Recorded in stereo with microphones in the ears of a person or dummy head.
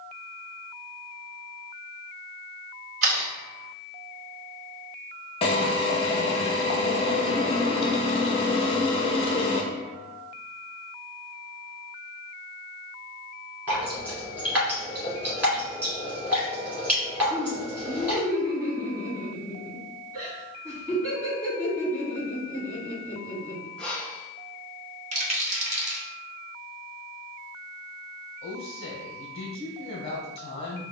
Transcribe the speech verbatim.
Oh, say, did you hear about the time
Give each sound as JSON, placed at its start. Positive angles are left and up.
{"t": 3.0, "sound": "a camera shutter", "side_deg": -40, "distance_m": 2.0}
{"t": 5.4, "sound": "a drill", "side_deg": 30, "distance_m": 0.6}
{"t": 13.7, "sound": "dripping", "side_deg": -10, "distance_m": 1.7}
{"t": 17.3, "sound": "laughter", "side_deg": -15, "distance_m": 1.9}
{"t": 23.8, "sound": "breathing", "side_deg": 10, "distance_m": 0.6}
{"t": 25.1, "sound": "a rattle", "side_deg": -35, "distance_m": 0.9}
{"t": 28.4, "sound": "a woman speaking", "side_deg": 35, "distance_m": 1.1}